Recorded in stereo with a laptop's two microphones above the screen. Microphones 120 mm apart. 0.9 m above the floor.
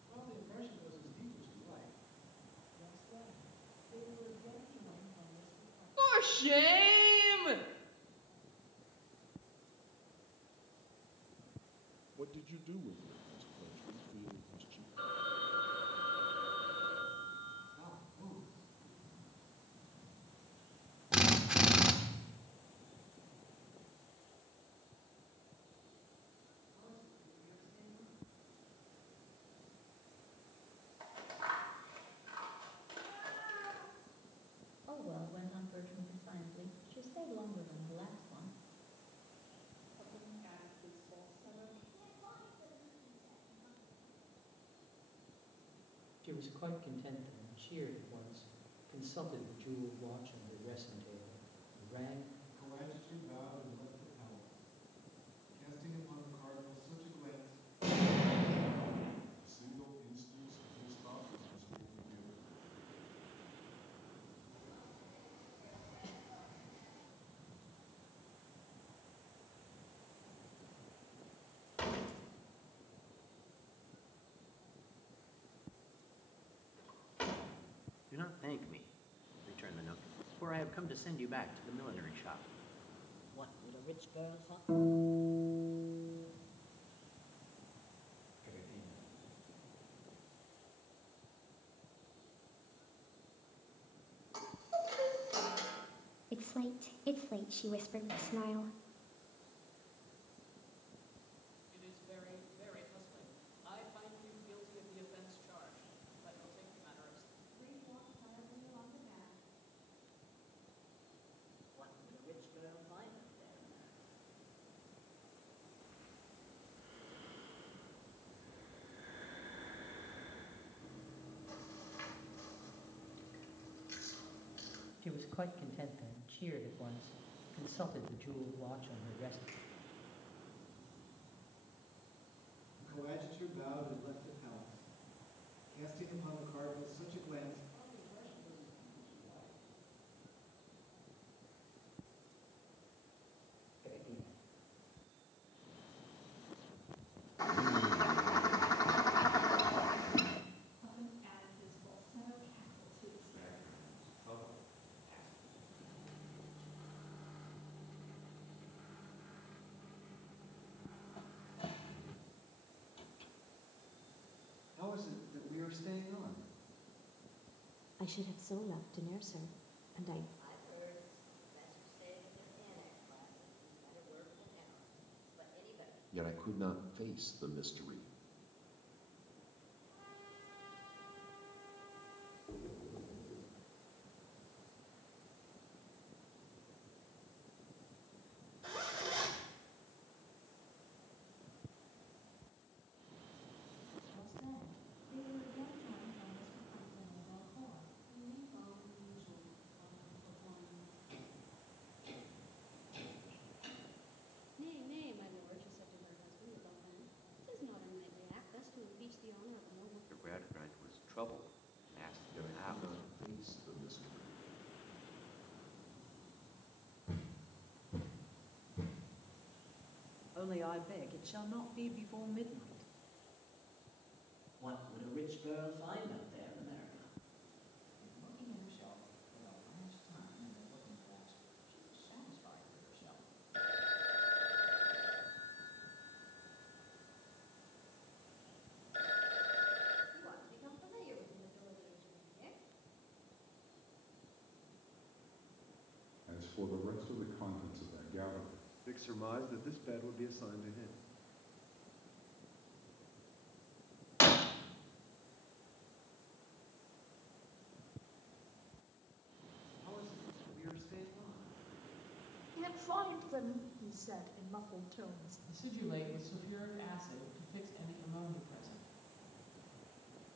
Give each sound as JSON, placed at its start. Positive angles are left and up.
{"t": 0.1, "sound": "a man speaking", "side_deg": -20, "distance_m": 4.5}
{"t": 2.8, "sound": "a woman speaking", "side_deg": -75, "distance_m": 2.5}
{"t": 6.0, "sound": "a shout", "side_deg": -40, "distance_m": 0.8}
{"t": 12.2, "sound": "a man speaking", "side_deg": -55, "distance_m": 0.5}
{"t": 15.0, "sound": "a phone ringing", "side_deg": -45, "distance_m": 3.5}
{"t": 17.7, "sound": "a man speaking", "side_deg": -40, "distance_m": 6.0}
{"t": 21.1, "sound": "a drill", "side_deg": -10, "distance_m": 1.0}
{"t": 26.7, "sound": "a man speaking", "side_deg": -35, "distance_m": 7.0}
{"t": 31.0, "sound": "scissors", "side_deg": -40, "distance_m": 1.1}
{"t": 32.9, "sound": "a cat meowing", "side_deg": -60, "distance_m": 7.0}
{"t": 34.9, "sound": "a woman speaking", "side_deg": -80, "distance_m": 2.0}
{"t": 40.0, "sound": "a woman speaking", "side_deg": -80, "distance_m": 2.0}
{"t": 41.9, "sound": "a woman speaking", "side_deg": -65, "distance_m": 3.5}
{"t": 46.2, "sound": "a man speaking", "side_deg": -55, "distance_m": 2.0}
{"t": 52.5, "sound": "a man speaking", "side_deg": -5, "distance_m": 5.5}
{"t": 57.8, "sound": "an explosion", "side_deg": -75, "distance_m": 3.0}
{"t": 59.4, "sound": "a man speaking", "side_deg": -60, "distance_m": 5.5}
{"t": 64.5, "sound": "frying", "side_deg": -35, "distance_m": 6.0}
{"t": 66.0, "sound": "a snare drum", "side_deg": 55, "distance_m": 1.2}
{"t": 71.8, "sound": "a door slam", "side_deg": 10, "distance_m": 2.0}
{"t": 78.1, "sound": "a man speaking", "side_deg": 15, "distance_m": 0.7}
{"t": 83.3, "sound": "a man speaking", "side_deg": 60, "distance_m": 0.5}
{"t": 84.7, "sound": "a guitar", "side_deg": -20, "distance_m": 3.5}
{"t": 88.4, "sound": "a man speaking", "side_deg": -60, "distance_m": 6.0}
{"t": 94.3, "sound": "a chime", "side_deg": -35, "distance_m": 2.5}
{"t": 96.3, "sound": "a woman speaking", "side_deg": 10, "distance_m": 0.8}
{"t": 98.1, "sound": "hammering", "side_deg": -55, "distance_m": 3.0}
{"t": 101.7, "sound": "a woman speaking", "side_deg": 0, "distance_m": 3.5}
{"t": 107.4, "sound": "a woman speaking", "side_deg": -35, "distance_m": 6.5}
{"t": 111.8, "sound": "a man speaking", "side_deg": -20, "distance_m": 3.0}
{"t": 115.8, "sound": "breathing", "side_deg": -25, "distance_m": 7.0}
{"t": 120.8, "sound": "chewing", "side_deg": 20, "distance_m": 0.6}
{"t": 125.0, "sound": "a man speaking", "side_deg": 15, "distance_m": 0.9}
{"t": 129.5, "sound": "a finger snap", "side_deg": -30, "distance_m": 5.0}
{"t": 132.8, "sound": "a man speaking", "side_deg": -70, "distance_m": 7.0}
{"t": 137.7, "sound": "a man speaking", "side_deg": -35, "distance_m": 6.5}
{"t": 143.8, "sound": "a man speaking", "side_deg": 25, "distance_m": 2.0}
{"t": 147.4, "sound": "a bird", "side_deg": 30, "distance_m": 0.6}
{"t": 150.8, "sound": "a woman speaking", "side_deg": -45, "distance_m": 7.0}
{"t": 153.2, "sound": "a man speaking", "side_deg": -60, "distance_m": 5.5}
{"t": 155.7, "sound": "a microwave", "side_deg": 0, "distance_m": 0.6}
{"t": 161.2, "sound": "a cupboard door", "side_deg": 50, "distance_m": 0.5}
{"t": 164.8, "sound": "a man speaking", "side_deg": -40, "distance_m": 2.0}
{"t": 168.0, "sound": "a woman speaking", "side_deg": 35, "distance_m": 0.5}
{"t": 170.4, "sound": "a woman speaking", "side_deg": -45, "distance_m": 3.5}
{"t": 176.1, "sound": "a man speaking", "side_deg": -45, "distance_m": 0.8}
{"t": 179.9, "sound": "a trumpet", "side_deg": -40, "distance_m": 6.0}
{"t": 182.5, "sound": "a splash", "side_deg": 20, "distance_m": 1.4}
{"t": 188.6, "sound": "a zipper", "side_deg": -45, "distance_m": 1.6}
{"t": 194.1, "sound": "a woman speaking", "side_deg": 30, "distance_m": 4.5}
{"t": 198.1, "sound": "a woman speaking", "side_deg": -60, "distance_m": 2.5}
{"t": 201.1, "sound": "ticking", "side_deg": -60, "distance_m": 6.5}
{"t": 204.6, "sound": "a woman speaking", "side_deg": -65, "distance_m": 1.4}
{"t": 210.1, "sound": "a man speaking", "side_deg": 10, "distance_m": 1.1}
{"t": 212.3, "sound": "a man speaking", "side_deg": -30, "distance_m": 1.3}
{"t": 217.1, "sound": "a thud", "side_deg": 15, "distance_m": 3.0}
{"t": 220.3, "sound": "a woman speaking", "side_deg": -10, "distance_m": 1.4}
{"t": 224.6, "sound": "a man speaking", "side_deg": -30, "distance_m": 6.0}
{"t": 228.0, "sound": "a man speaking", "side_deg": 30, "distance_m": 3.5}
{"t": 233.5, "sound": "a phone ringing", "side_deg": -70, "distance_m": 0.8}
{"t": 240.1, "sound": "a woman speaking", "side_deg": -30, "distance_m": 4.5}
{"t": 246.3, "sound": "a man speaking", "side_deg": -60, "distance_m": 1.3}
{"t": 248.9, "sound": "a man speaking", "side_deg": 15, "distance_m": 1.3}
{"t": 254.2, "sound": "breaking glass", "side_deg": 20, "distance_m": 0.9}
{"t": 259.8, "sound": "a man speaking", "side_deg": -20, "distance_m": 5.0}
{"t": 262.6, "sound": "a woman speaking", "side_deg": -30, "distance_m": 0.9}
{"t": 265.5, "sound": "a woman speaking", "side_deg": 30, "distance_m": 3.5}